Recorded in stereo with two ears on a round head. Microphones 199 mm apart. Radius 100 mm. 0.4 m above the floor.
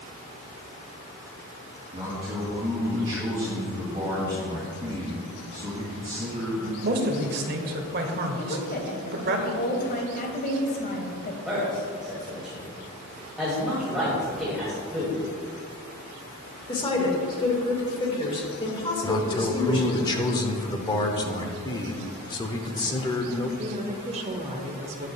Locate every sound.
1.9 s a man speaking: 20° right (ahead or behind), 2.5 m
6.8 s a man speaking: 45° right (ahead or behind), 1.2 m
8.4 s a woman speaking: 40° left (ahead or behind), 1.7 m
11.4 s a man speaking: centre (ahead or behind), 2 m
16.7 s a woman speaking: 20° left (ahead or behind), 1.7 m
19.0 s a man speaking: 20° left (ahead or behind), 0.8 m
23.6 s a woman speaking: 30° right (ahead or behind), 0.9 m